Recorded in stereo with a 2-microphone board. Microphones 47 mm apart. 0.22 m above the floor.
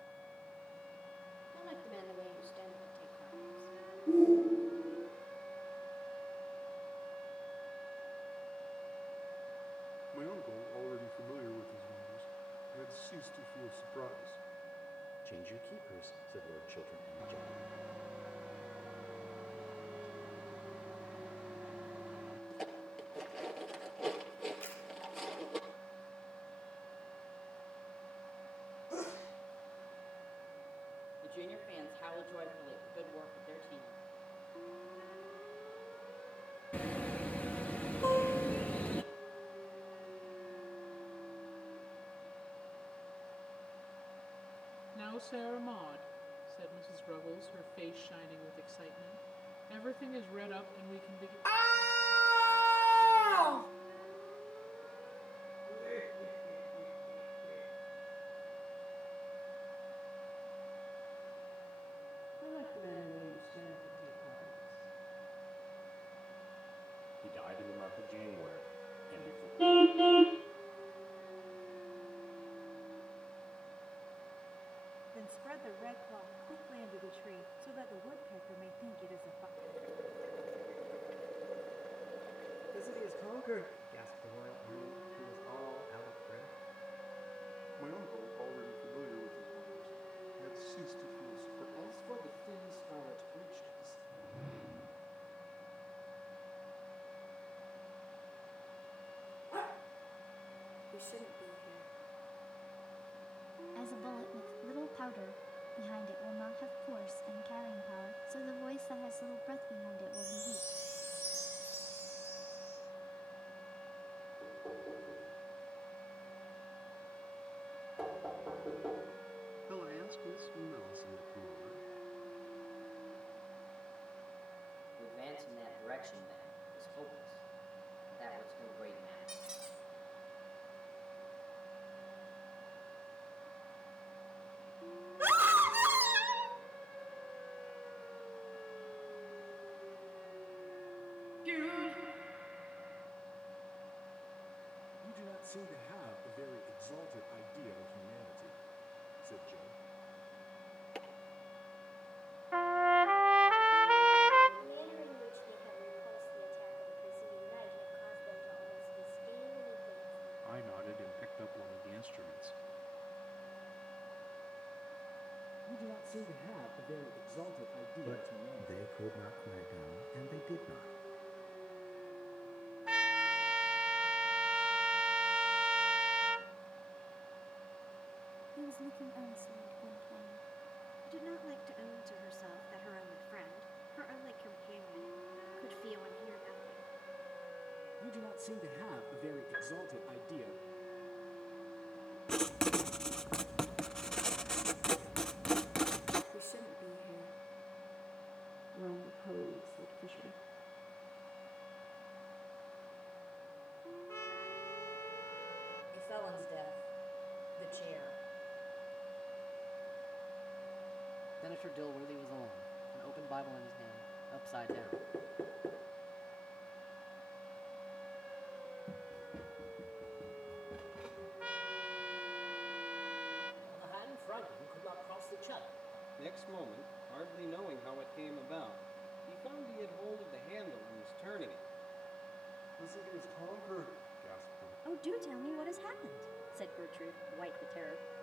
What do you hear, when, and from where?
1.5 s a woman speaking: 35° left (ahead or behind), 7 m
4.1 s a shout: 25° left (ahead or behind), 5.5 m
10.1 s a man speaking: 50° left (ahead or behind), 3 m
15.2 s a man speaking: 60° left (ahead or behind), 4 m
17.2 s a microwave: 25° right (ahead or behind), 1.5 m
22.5 s dishes clattering: 10° left (ahead or behind), 3 m
24.6 s a camera shutter: 60° left (ahead or behind), 4.5 m
28.9 s a sneeze: 75° left (ahead or behind), 9.5 m
31.2 s a woman speaking: 35° left (ahead or behind), 7 m
36.7 s a bird: 40° left (ahead or behind), 1.5 m
38.0 s a guitar: 75° left (ahead or behind), 7 m
45.0 s a woman speaking: 20° left (ahead or behind), 3 m
51.5 s a scream: 75° left (ahead or behind), 5 m
55.7 s laughter: 55° left (ahead or behind), 8 m
62.4 s a woman speaking: 75° left (ahead or behind), 5 m
67.2 s a man speaking: 35° left (ahead or behind), 7 m
69.6 s a car horn: 25° left (ahead or behind), 4.5 m
75.1 s a woman speaking: 25° right (ahead or behind), 1.9 m
79.6 s boiling: 10° left (ahead or behind), 5.5 m
82.7 s a man speaking: 70° left (ahead or behind), 3 m
87.8 s a man speaking: 15° left (ahead or behind), 8 m
91.8 s a man speaking: 15° left (ahead or behind), 9.5 m
94.1 s a whoosh: centre (ahead or behind), 1.7 m
99.5 s a dog barking: 75° left (ahead or behind), 3.5 m
100.9 s a woman speaking: 70° left (ahead or behind), 4 m
103.8 s a woman speaking: 20° left (ahead or behind), 1.2 m
110.1 s a chime: 80° left, 7.5 m
114.4 s knocking: 5° left (ahead or behind), 5.5 m
119.7 s a man speaking: 30° right (ahead or behind), 3 m
125.0 s a man speaking: 25° left (ahead or behind), 10 m
129.3 s a squeak: 5° right (ahead or behind), 6.5 m
135.2 s a scream: 40° right (ahead or behind), 2.5 m
141.4 s singing: 15° right (ahead or behind), 4.5 m
145.0 s a man speaking: 50° left (ahead or behind), 3.5 m
150.9 s chopping: 20° left (ahead or behind), 2 m
152.5 s a trumpet: 25° right (ahead or behind), 0.6 m
154.6 s a woman speaking: 75° left (ahead or behind), 7.5 m
160.4 s a man speaking: 30° right (ahead or behind), 1.4 m
165.7 s a man speaking: 10° left (ahead or behind), 3.5 m
168.1 s a man speaking: 70° left (ahead or behind), 4 m
172.9 s a trumpet: 20° right (ahead or behind), 1.3 m
178.6 s a woman speaking: 50° right (ahead or behind), 1.8 m
181.1 s a woman speaking: 15° left (ahead or behind), 3 m
188.0 s a man speaking: 5° right (ahead or behind), 2 m
189.5 s a piano: 15° left (ahead or behind), 4 m
192.3 s writing: 15° left (ahead or behind), 0.6 m
196.3 s a woman speaking: 70° left (ahead or behind), 5 m
198.7 s a woman speaking: 10° left (ahead or behind), 3 m
204.1 s a trumpet: 85° left, 0.9 m
205.9 s a woman speaking: 70° left (ahead or behind), 5 m
211.4 s a man speaking: 20° left (ahead or behind), 1.0 m
214.7 s knocking: 70° left (ahead or behind), 2.5 m
218.9 s running footsteps: centre (ahead or behind), 3 m; by 221.3 s 10° right (ahead or behind), 4.5 m
221.4 s a trumpet: 25° right (ahead or behind), 1.0 m
223.6 s a man speaking: 75° left (ahead or behind), 5 m
226.2 s a man speaking: 25° left (ahead or behind), 3.5 m
232.8 s a man speaking: 75° left (ahead or behind), 4.5 m
234.8 s a woman speaking: 5° right (ahead or behind), 1.4 m